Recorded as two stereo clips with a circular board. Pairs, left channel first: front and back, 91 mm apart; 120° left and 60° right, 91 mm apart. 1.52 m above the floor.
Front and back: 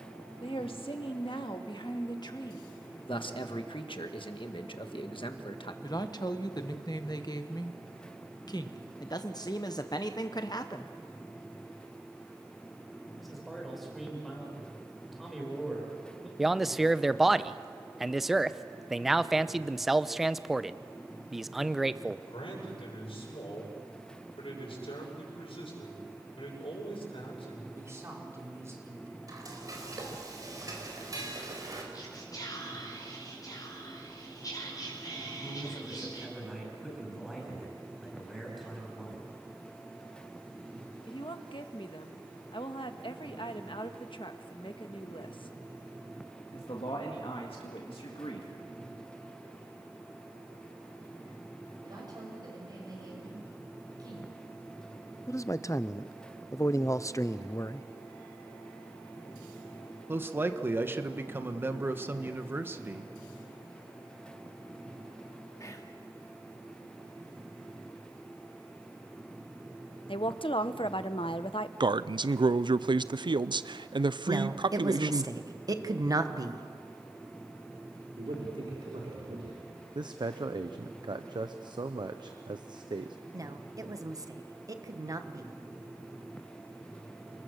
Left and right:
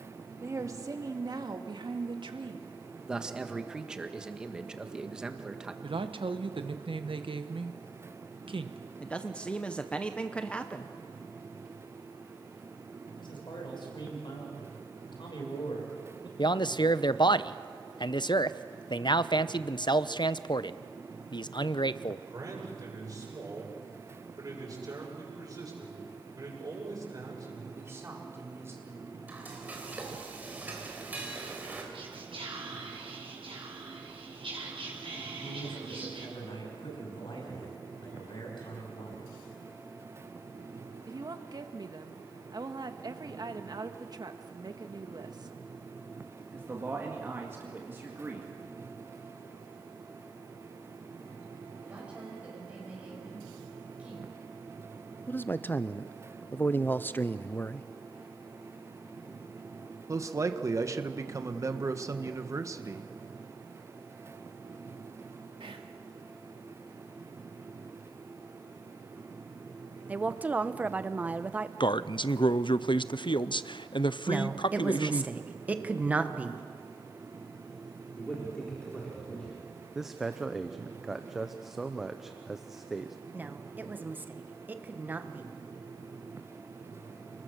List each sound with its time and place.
0.4 s a woman speaking: 5° right, 2 m; by 2.7 s 45° right, 2 m
3.1 s a man speaking: 20° left, 1.5 m
5.8 s a woman speaking: 45° right, 1.4 m
9.0 s a man speaking: 40° left, 0.8 m
13.2 s a man speaking: 90° left, 6 m
16.4 s a man speaking: 90° left, 0.6 m
22.3 s a man speaking: 15° right, 8 m
27.8 s a man speaking: 120° right, 4 m
29.3 s frying: 130° right, 4 m
31.9 s whispering: 50° right, 5.5 m
35.3 s a man speaking: 90° left, 9 m
41.1 s a woman speaking: 20° right, 1.4 m
46.5 s a man speaking: 5° left, 2 m
51.8 s a woman speaking: 135° right, 9 m
55.3 s a man speaking: 55° left, 0.7 m
60.1 s a man speaking: 115° right, 1.2 m
65.6 s whispering: 50° right, 2.5 m
70.1 s a woman speaking: 15° left, 0.8 m
71.8 s a man speaking: 145° left, 0.6 m
74.3 s a woman speaking: 135° right, 1.4 m
78.2 s a man speaking: 160° right, 3.5 m
80.0 s a man speaking: 145° right, 0.8 m
83.3 s a woman speaking: 130° right, 1.3 m